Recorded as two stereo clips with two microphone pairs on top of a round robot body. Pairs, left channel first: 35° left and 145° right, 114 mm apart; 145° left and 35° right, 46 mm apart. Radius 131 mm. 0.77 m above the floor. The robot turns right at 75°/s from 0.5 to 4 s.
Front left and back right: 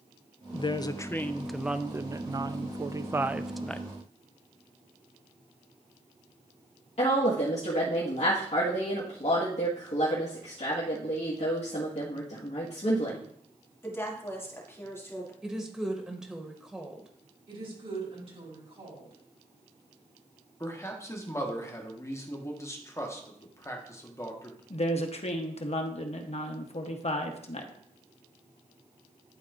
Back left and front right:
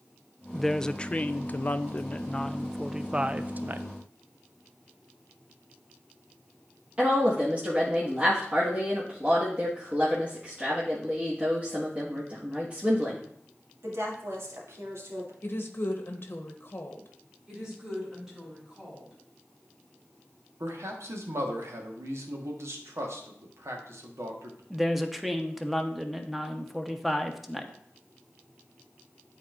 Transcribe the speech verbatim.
There's a train to London at nine forty-five tonight. At all of them, Mister Redmayne laughed heartily and applauded their cleverness extravagantly, though some of them were downright swindling. The death list appears to have... It is good until recalled. It is good until recalled. Perhaps his mother had a reasonable distrust of the practice of Doctor... There's a train to London at nine forty-five tonight.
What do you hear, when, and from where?
0.5 s a woman speaking: 65° left, 0.5 m; by 3.9 s 45° right, 0.5 m
7.0 s a woman speaking: 25° left, 1.6 m
13.8 s a woman speaking: 35° right, 2 m
15.4 s a woman speaking: 140° left, 1.0 m
17.5 s a woman speaking: 115° right, 4.5 m
20.6 s a man speaking: 35° right, 1.4 m
24.7 s a woman speaking: 55° left, 1.0 m